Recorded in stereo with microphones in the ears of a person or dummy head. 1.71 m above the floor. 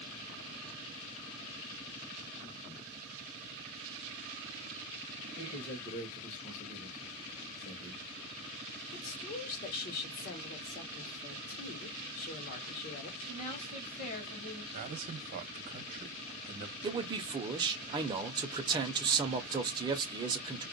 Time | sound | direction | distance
5.4 | a man speaking | 40° left (ahead or behind) | 1.0 m
8.9 | a woman speaking | 45° left (ahead or behind) | 1.4 m
13.2 | a woman speaking | 40° left (ahead or behind) | 1.5 m
14.7 | a man speaking | 45° right (ahead or behind) | 0.7 m
16.8 | a man speaking | 25° right (ahead or behind) | 0.8 m